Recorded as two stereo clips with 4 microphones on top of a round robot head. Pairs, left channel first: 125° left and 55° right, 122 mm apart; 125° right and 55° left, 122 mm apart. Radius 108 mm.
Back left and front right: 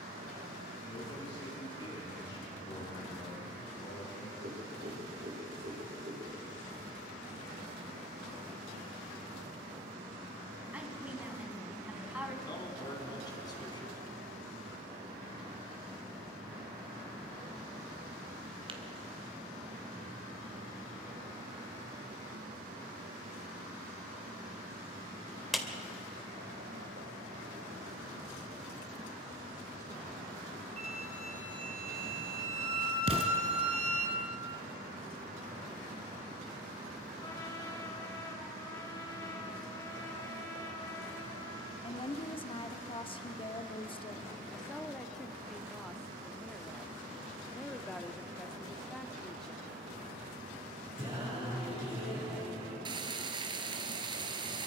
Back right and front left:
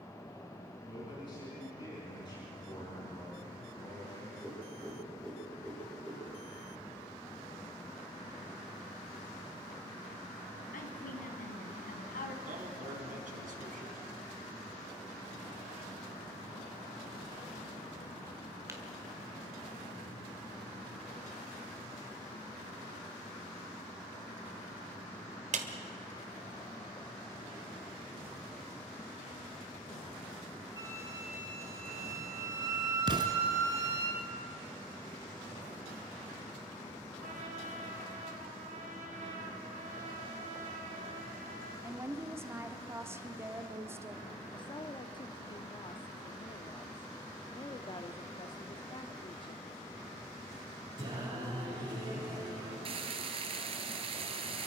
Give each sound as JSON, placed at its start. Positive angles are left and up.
{"t": 0.9, "sound": "a man speaking", "azimuth_deg": 180, "distance_m": 7.5}
{"t": 4.4, "sound": "a whoosh", "azimuth_deg": -50, "distance_m": 8.5}
{"t": 10.7, "sound": "a woman speaking", "azimuth_deg": -130, "distance_m": 4.0}
{"t": 12.4, "sound": "a man speaking", "azimuth_deg": 70, "distance_m": 4.0}
{"t": 18.7, "sound": "tapping", "azimuth_deg": -10, "distance_m": 2.5}
{"t": 25.5, "sound": "a clap", "azimuth_deg": 35, "distance_m": 2.0}
{"t": 30.8, "sound": "a flute", "azimuth_deg": -15, "distance_m": 4.5}
{"t": 33.1, "sound": "an explosion", "azimuth_deg": -5, "distance_m": 1.5}
{"t": 37.2, "sound": "a trumpet", "azimuth_deg": 65, "distance_m": 4.0}
{"t": 41.8, "sound": "a woman speaking", "azimuth_deg": 115, "distance_m": 1.6}
{"t": 44.5, "sound": "a woman speaking", "azimuth_deg": -150, "distance_m": 1.0}
{"t": 51.0, "sound": "singing", "azimuth_deg": -5, "distance_m": 9.0}
{"t": 52.9, "sound": "frying", "azimuth_deg": 5, "distance_m": 1.8}